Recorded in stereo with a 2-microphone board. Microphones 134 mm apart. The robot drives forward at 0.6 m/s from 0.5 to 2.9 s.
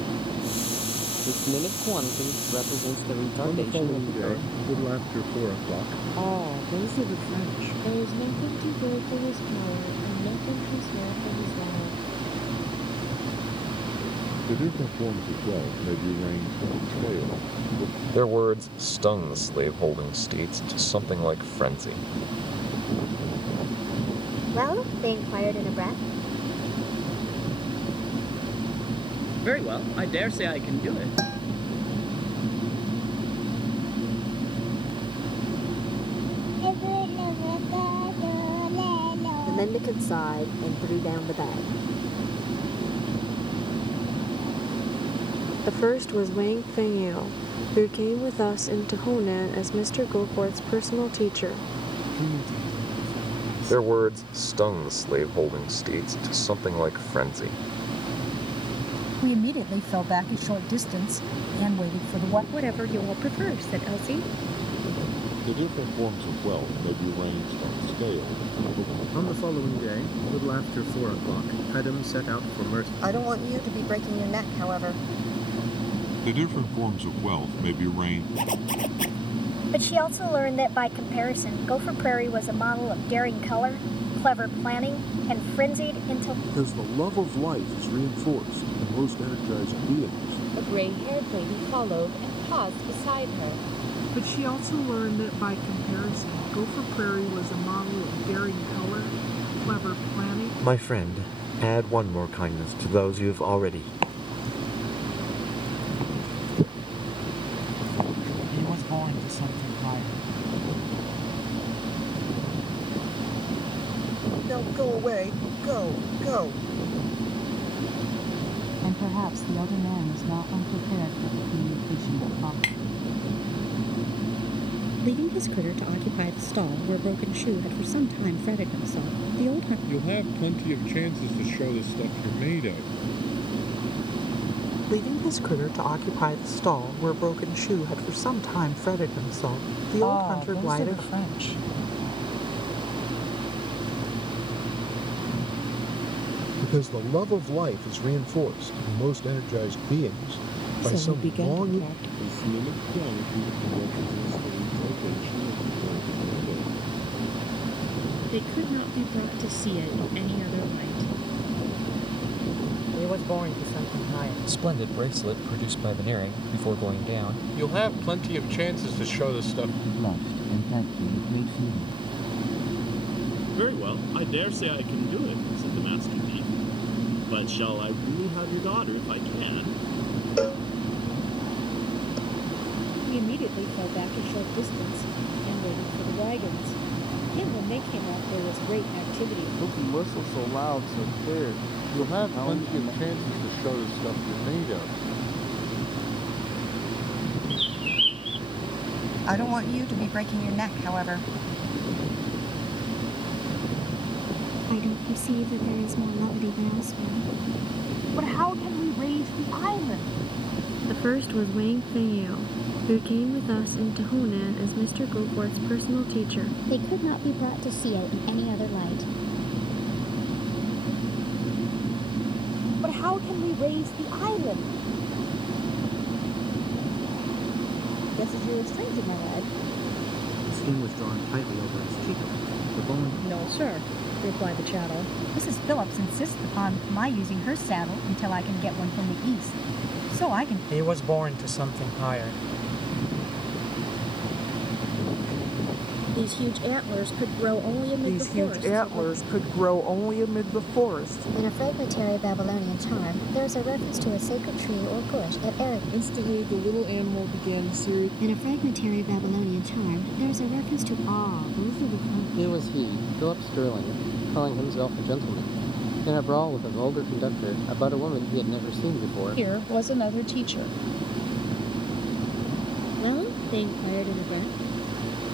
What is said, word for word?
This minute quantity represents the retardation meter. A little after four o'clock. Oh, those are the French. There is nothing too great for his power, and nothing too small for his love. The different forms of wealth may be arranged on a scale. Their words stung the slave-holding states into something like frenzy. Well, they inquired in a breath. Very well. I dare say I can do it. The mendicant sighed and threw down the bag. The first was Wang Fengyu, who came with us into Honan as Mister Goforth's personal teacher. Their words stung the slave-holding states into something like frenzy. We immediately fell back a short distance and waited for the what? Whatever you all prefer, said Elsie. The different forms of wealth may be arranged on scale. On the following day, a little after four o'clock, Adam set out for Merton. I don't want you to be breaking your neck, however. The different forms of wealth may be arranged. But she also learned that by comparison, Gopher Prairie was a model of daring color, clever planning, and frenzied until... Because the love of life is reinforced in most energizing beings. A gray-haired lady followed and paused beside her. But she also learned that by comparison, Gopher Prairie was a model of daring color, clever planning... My friend, add one more kindness to those you have already... He was born to something higher. No, go away. Go, go. And perhaps the elder man was not unprepared for the communication of Papa. Leaving his critter to occupy the stall where Broken Shoe had for some time fretted himself, the old hunter... You'll have plenty of chances to show the stuff you're made of. Leaving his critter to occupy the stall where Broken Shoe had for some time fretted himself, the old oh, hunter glided... The French. Because the love of life is reinforced in most energized beings by so some long... They could not be brought to see it in any other light. He was born to something higher. Splendid bracelet produced by Veneering before going down. You'll have plenty of chances to show the stuff. Left and thank you with great feeling. Very well. I dare say I can do it, said the Master Thief. But shall I really have your daughter if I can? We immediately fell back a short distance and waited for the wagons. And when they came out, there was great activity. Don't you whistle so loud, so clear. You'll have plenty of chances to show the stuff you're made of. I don't want you to be breaking your neck, however. I don't perceive that there is more levity than elsewhere. But how can we raise the island? The first was Wang Fengyu, who came with us into Honan as Mister Goforth's personal teacher. They could not be brought to see it in any other light. But how can we raise the island? Guesses you're a stranger, my lad. The skin was drawn tightly over his cheek. The bone... No, sir, replied the chattel. Missus Phillips insists upon my using her saddle until I can get one from the east. So I can... He was born to something higher. These huge antlers could grow only amid These the forest. These huge antlers could grow only amid the forest. In a fragmentary Babylonian charm, there is a reference to a sacred tree or bush at Eric. Instantly, the little animal began a series. In a fragmentary Babylonian charm, there is a reference to ah, those are the fun. Here was he, Philip Sterling, calling himself a gentleman, in a brawl with a vulgar conductor about a woman he had never seen before. Here was another teacher. Well, they inquired in a breath.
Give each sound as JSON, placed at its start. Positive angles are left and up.
{"t": 1.2, "sound": "a man speaking", "side_deg": 10}
{"t": 3.4, "sound": "a man speaking", "side_deg": -15}
{"t": 6.2, "sound": "a woman speaking", "side_deg": -15}
{"t": 7.8, "sound": "a woman speaking", "side_deg": 55}
{"t": 14.5, "sound": "a man speaking", "side_deg": -30}
{"t": 18.1, "sound": "a man speaking", "side_deg": -45}
{"t": 24.5, "sound": "a woman speaking", "side_deg": -20}
{"t": 29.4, "sound": "a man speaking", "side_deg": -5}
{"t": 31.2, "sound": "a guitar", "side_deg": -20}
{"t": 36.6, "sound": "singing", "side_deg": -45}
{"t": 39.5, "sound": "a woman speaking", "side_deg": 25}
{"t": 45.7, "sound": "a woman speaking", "side_deg": 20}
{"t": 52.1, "sound": "a man speaking", "side_deg": -60}
{"t": 53.7, "sound": "a man speaking", "side_deg": -30}
{"t": 59.2, "sound": "a woman speaking", "side_deg": -30}
{"t": 62.5, "sound": "a woman speaking", "side_deg": -5}
{"t": 65.5, "sound": "a man speaking", "side_deg": -60}
{"t": 69.1, "sound": "a man speaking", "side_deg": 25}
{"t": 73.0, "sound": "a woman speaking", "side_deg": -30}
{"t": 76.2, "sound": "a man speaking", "side_deg": -65}
{"t": 78.3, "sound": "a zipper", "side_deg": 75}
{"t": 79.7, "sound": "a woman speaking", "side_deg": 15}
{"t": 86.4, "sound": "a man speaking", "side_deg": -20}
{"t": 90.6, "sound": "a woman speaking", "side_deg": -50}
{"t": 94.2, "sound": "a woman speaking", "side_deg": 15}
{"t": 100.6, "sound": "a man speaking", "side_deg": 15}
{"t": 104.0, "sound": "chopping", "side_deg": -45}
{"t": 108.5, "sound": "a man speaking", "side_deg": -60}
{"t": 114.5, "sound": "a man speaking", "side_deg": -25}
{"t": 118.8, "sound": "a woman speaking", "side_deg": -30}
{"t": 122.6, "sound": "tapping", "side_deg": 50}
{"t": 125.0, "sound": "a woman speaking", "side_deg": -60}
{"t": 129.9, "sound": "a man speaking", "side_deg": 80}
{"t": 134.9, "sound": "a woman speaking", "side_deg": 25}
{"t": 140.0, "sound": "a woman speaking", "side_deg": 45}
{"t": 146.6, "sound": "a man speaking", "side_deg": -50}
{"t": 150.8, "sound": "a woman speaking", "side_deg": 70}
{"t": 152.2, "sound": "a man speaking", "side_deg": -50}
{"t": 158.3, "sound": "a woman speaking", "side_deg": -70}
{"t": 162.9, "sound": "a man speaking", "side_deg": 15}
{"t": 164.5, "sound": "a man speaking", "side_deg": -40}
{"t": 167.6, "sound": "a man speaking", "side_deg": 5}
{"t": 169.8, "sound": "a man speaking", "side_deg": 35}
{"t": 173.6, "sound": "a man speaking", "side_deg": -55}
{"t": 180.4, "sound": "a cowbell", "side_deg": 10}
{"t": 183.1, "sound": "a woman speaking", "side_deg": 50}
{"t": 189.6, "sound": "a man speaking", "side_deg": 25}
{"t": 191.9, "sound": "a man speaking", "side_deg": 10}
{"t": 197.5, "sound": "a bird", "side_deg": -50}
{"t": 199.3, "sound": "a woman speaking", "side_deg": -5}
{"t": 204.7, "sound": "a woman speaking", "side_deg": -65}
{"t": 208.2, "sound": "a woman speaking", "side_deg": -5}
{"t": 210.9, "sound": "a woman speaking", "side_deg": -10}
{"t": 216.7, "sound": "a woman speaking", "side_deg": 80}
{"t": 222.8, "sound": "a woman speaking", "side_deg": -20}
{"t": 228.2, "sound": "a woman speaking", "side_deg": 50}
{"t": 230.5, "sound": "a man speaking", "side_deg": -20}
{"t": 233.2, "sound": "a woman speaking", "side_deg": -10}
{"t": 235.4, "sound": "a woman speaking", "side_deg": 5}
{"t": 240.7, "sound": "a man speaking", "side_deg": 5}
{"t": 246.2, "sound": "a woman speaking", "side_deg": -35}
{"t": 248.1, "sound": "a woman speaking", "side_deg": 15}
{"t": 251.3, "sound": "a woman speaking", "side_deg": 30}
{"t": 255.9, "sound": "a woman speaking", "side_deg": -40}
{"t": 258.2, "sound": "a woman speaking", "side_deg": -70}
{"t": 261.1, "sound": "a woman speaking", "side_deg": 45}
{"t": 262.4, "sound": "a man speaking", "side_deg": 30}
{"t": 269.4, "sound": "a woman speaking", "side_deg": 50}
{"t": 273.0, "sound": "a woman speaking", "side_deg": 45}